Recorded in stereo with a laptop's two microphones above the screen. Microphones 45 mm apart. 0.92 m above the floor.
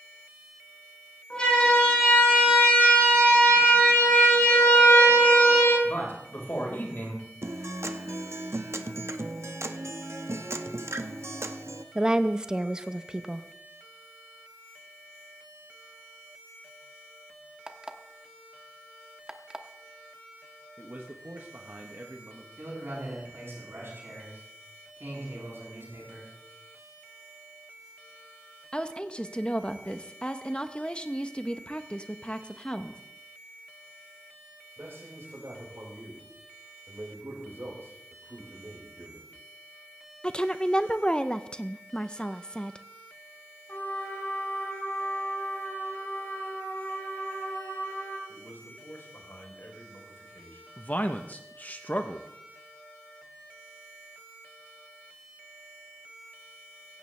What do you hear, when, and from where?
1.3 s a siren: 15° left (ahead or behind), 9 m; by 5.7 s 25° left (ahead or behind), 11 m
5.8 s a man speaking: 45° left (ahead or behind), 4 m
7.4 s a guitar: 75° right (ahead or behind), 0.7 m
11.9 s a woman speaking: 20° right (ahead or behind), 0.5 m
17.7 s an alarm clock: 15° right (ahead or behind), 1.0 m
20.8 s a man speaking: 55° right (ahead or behind), 1.4 m
22.6 s a man speaking: 65° right (ahead or behind), 7.5 m
28.7 s a woman speaking: 20° left (ahead or behind), 0.6 m
34.8 s a man speaking: 65° right (ahead or behind), 4.5 m
40.2 s a woman speaking: 20° left (ahead or behind), 0.5 m
43.7 s a trumpet: 45° left (ahead or behind), 2.5 m
48.3 s a man speaking: 60° left (ahead or behind), 3.5 m
50.8 s a man speaking: 35° left (ahead or behind), 0.6 m